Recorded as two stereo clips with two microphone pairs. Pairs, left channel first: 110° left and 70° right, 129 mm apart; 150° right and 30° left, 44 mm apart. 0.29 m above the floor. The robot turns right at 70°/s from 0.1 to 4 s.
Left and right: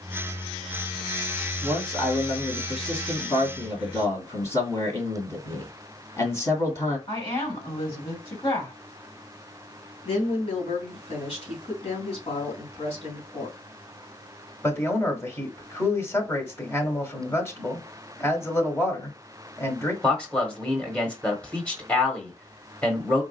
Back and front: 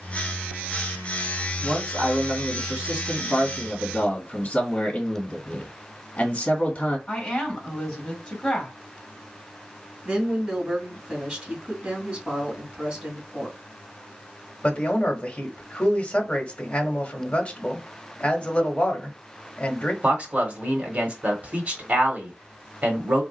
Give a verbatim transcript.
Once I remember the persistent barking of a dog from somewhere inland of me, and several times... I am Elizabeth DeGraff. Then when Milburn had finished, he put down his bottle and thrust in the pork. But the owner of the heap coolly separates the animal from the vegetable, adds a little water, and drink... Foxgloves leaned against the pleached alley and wrote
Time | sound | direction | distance
1.6 | a man speaking | 5° right | 1.8 m
7.1 | a woman speaking | 130° left | 2.0 m
10.1 | a woman speaking | 100° left | 2 m
14.6 | a man speaking | 170° left | 1.2 m
20.0 | a man speaking | 35° left | 1.3 m